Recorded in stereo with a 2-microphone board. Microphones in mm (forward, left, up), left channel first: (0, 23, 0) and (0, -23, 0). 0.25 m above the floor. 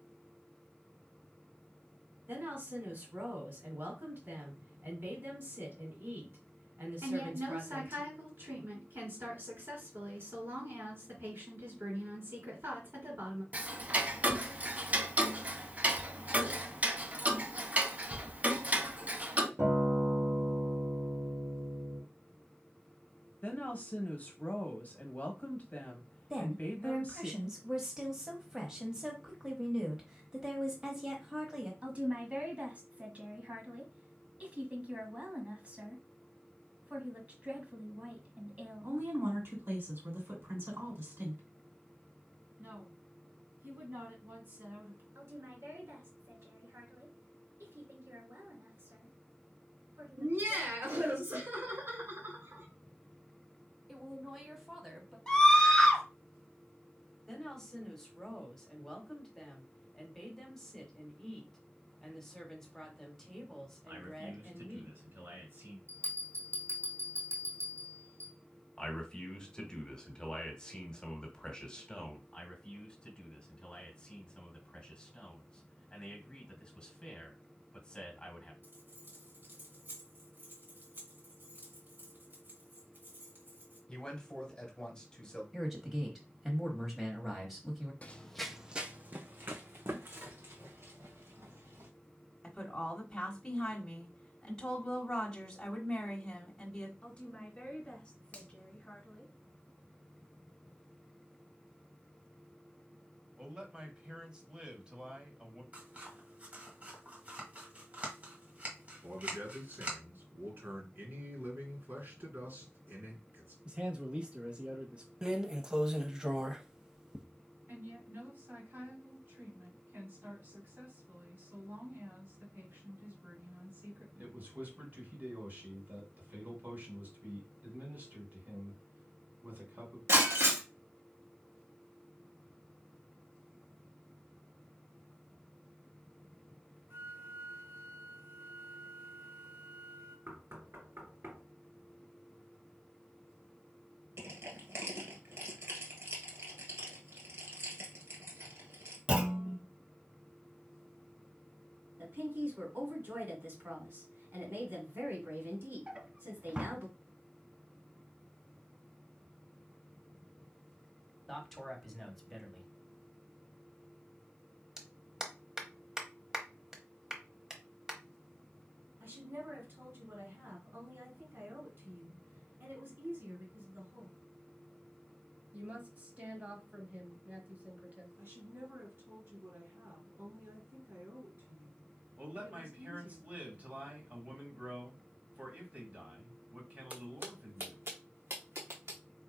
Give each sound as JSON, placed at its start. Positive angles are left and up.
{"t": 2.3, "sound": "a woman speaking", "side_deg": -55, "distance_m": 1.8}
{"t": 7.0, "sound": "a woman speaking", "side_deg": -60, "distance_m": 2.5}
{"t": 13.5, "sound": "ticking", "side_deg": -35, "distance_m": 0.6}
{"t": 19.6, "sound": "a guitar", "side_deg": -75, "distance_m": 2.0}
{"t": 23.4, "sound": "a woman speaking", "side_deg": 35, "distance_m": 1.1}
{"t": 26.3, "sound": "a woman speaking", "side_deg": -15, "distance_m": 1.1}
{"t": 31.8, "sound": "a woman speaking", "side_deg": -35, "distance_m": 1.6}
{"t": 38.8, "sound": "a woman speaking", "side_deg": -60, "distance_m": 3.0}
{"t": 42.6, "sound": "a woman speaking", "side_deg": -50, "distance_m": 2.5}
{"t": 45.1, "sound": "a woman speaking", "side_deg": -65, "distance_m": 2.5}
{"t": 50.2, "sound": "laughter", "side_deg": -60, "distance_m": 2.0}
{"t": 53.9, "sound": "a woman speaking", "side_deg": -5, "distance_m": 1.5}
{"t": 55.3, "sound": "a scream", "side_deg": 15, "distance_m": 1.1}
{"t": 57.3, "sound": "a woman speaking", "side_deg": 10, "distance_m": 1.5}
{"t": 63.9, "sound": "a man speaking", "side_deg": -65, "distance_m": 2.5}
{"t": 65.9, "sound": "a bell", "side_deg": -70, "distance_m": 2.0}
{"t": 68.8, "sound": "a man speaking", "side_deg": 20, "distance_m": 1.2}
{"t": 72.3, "sound": "a man speaking", "side_deg": 15, "distance_m": 1.8}
{"t": 78.6, "sound": "keys jangling", "side_deg": -50, "distance_m": 1.8}
{"t": 83.9, "sound": "a man speaking", "side_deg": 15, "distance_m": 1.4}
{"t": 85.5, "sound": "a man speaking", "side_deg": -5, "distance_m": 1.0}
{"t": 88.0, "sound": "running footsteps", "side_deg": 30, "distance_m": 0.5}
{"t": 92.4, "sound": "a woman speaking", "side_deg": 10, "distance_m": 1.2}
{"t": 97.0, "sound": "a woman speaking", "side_deg": 25, "distance_m": 1.5}
{"t": 98.3, "sound": "a finger snap", "side_deg": 30, "distance_m": 1.1}
{"t": 103.4, "sound": "a man speaking", "side_deg": -20, "distance_m": 1.1}
{"t": 105.7, "sound": "scissors", "side_deg": -35, "distance_m": 1.5}
{"t": 109.0, "sound": "a man speaking", "side_deg": -55, "distance_m": 2.5}
{"t": 113.7, "sound": "a man speaking", "side_deg": -25, "distance_m": 1.1}
{"t": 115.2, "sound": "a drawer", "side_deg": -15, "distance_m": 0.6}
{"t": 117.7, "sound": "a woman speaking", "side_deg": -50, "distance_m": 2.0}
{"t": 124.2, "sound": "a man speaking", "side_deg": -45, "distance_m": 2.0}
{"t": 130.1, "sound": "breaking glass", "side_deg": -75, "distance_m": 2.0}
{"t": 136.9, "sound": "a flute", "side_deg": -60, "distance_m": 2.5}
{"t": 140.3, "sound": "knocking", "side_deg": -70, "distance_m": 2.0}
{"t": 144.2, "sound": "crushing", "side_deg": -70, "distance_m": 1.9}
{"t": 149.1, "sound": "a clunk", "side_deg": -25, "distance_m": 1.0}
{"t": 152.0, "sound": "a woman speaking", "side_deg": -55, "distance_m": 2.0}
{"t": 155.9, "sound": "a drawer", "side_deg": -25, "distance_m": 0.6}
{"t": 161.3, "sound": "a man speaking", "side_deg": 0, "distance_m": 1.1}
{"t": 164.8, "sound": "a clap", "side_deg": -15, "distance_m": 0.9}
{"t": 169.0, "sound": "a woman speaking", "side_deg": -60, "distance_m": 2.5}
{"t": 175.5, "sound": "a woman speaking", "side_deg": -40, "distance_m": 1.4}
{"t": 178.2, "sound": "a woman speaking", "side_deg": -55, "distance_m": 2.5}
{"t": 182.2, "sound": "a man speaking", "side_deg": -40, "distance_m": 1.8}
{"t": 186.9, "sound": "footsteps", "side_deg": -35, "distance_m": 0.9}